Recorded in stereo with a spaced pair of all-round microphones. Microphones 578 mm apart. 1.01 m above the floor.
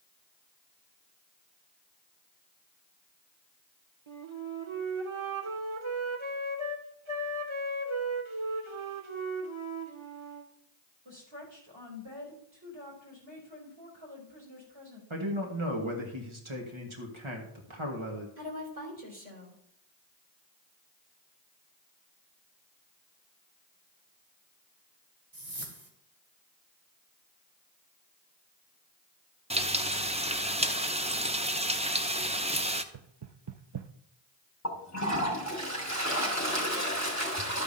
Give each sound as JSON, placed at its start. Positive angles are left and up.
{"t": 4.1, "sound": "a flute", "side_deg": -55, "distance_m": 1.0}
{"t": 11.1, "sound": "a woman speaking", "side_deg": -50, "distance_m": 4.0}
{"t": 15.1, "sound": "a man speaking", "side_deg": -55, "distance_m": 1.5}
{"t": 18.4, "sound": "a woman speaking", "side_deg": -80, "distance_m": 3.5}
{"t": 25.3, "sound": "a whoosh", "side_deg": -50, "distance_m": 1.7}
{"t": 29.5, "sound": "frying", "side_deg": -10, "distance_m": 0.6}
{"t": 32.9, "sound": "knocking", "side_deg": -50, "distance_m": 0.5}
{"t": 34.6, "sound": "a toilet flushing", "side_deg": 30, "distance_m": 3.0}